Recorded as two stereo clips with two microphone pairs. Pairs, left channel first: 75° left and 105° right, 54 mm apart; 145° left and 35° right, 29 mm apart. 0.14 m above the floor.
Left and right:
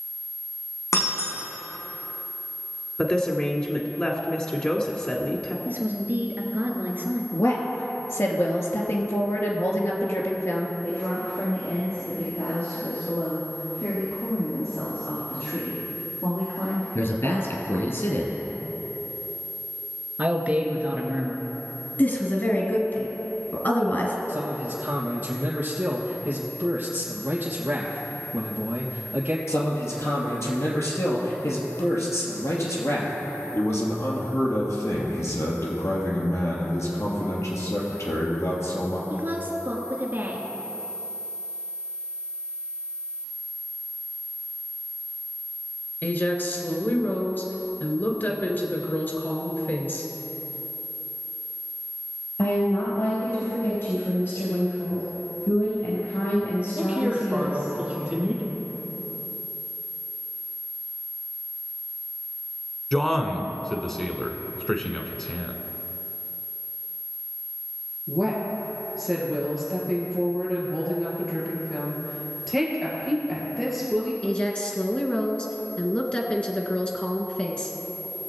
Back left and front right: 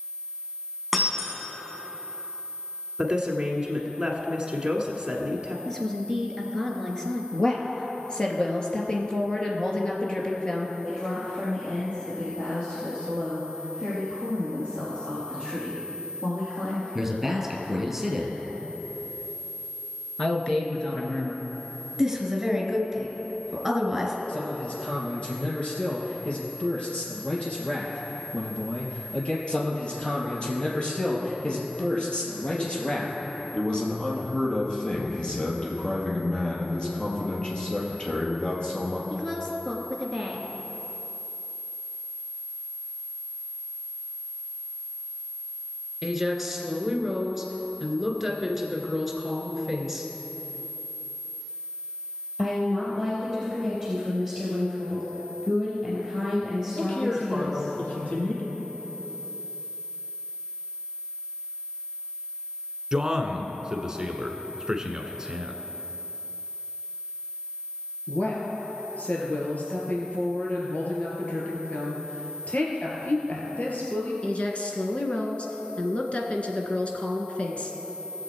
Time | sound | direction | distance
0.9 | breaking glass | 60° left | 4.5 m
3.0 | a woman speaking | 30° left | 1.3 m
5.7 | a woman speaking | 135° right | 2 m
7.3 | a woman speaking | 90° left | 2.5 m
10.8 | a woman speaking | 90° left | 4 m
16.9 | a man speaking | 45° left | 2.5 m
20.2 | a man speaking | 160° right | 2 m
22.0 | a woman speaking | 45° left | 2.5 m
24.3 | a man speaking | 165° right | 3 m
29.5 | a man speaking | 95° left | 3 m
33.5 | a man speaking | 90° left | 3 m
39.1 | a woman speaking | 140° right | 2 m
46.0 | a woman speaking | 50° left | 2.0 m
52.4 | a woman speaking | 65° left | 3.5 m
56.8 | a man speaking | straight behind | 4.5 m
62.9 | a man speaking | straight ahead | 1.2 m
68.1 | a woman speaking | 165° left | 3 m
74.2 | a woman speaking | 140° left | 1.5 m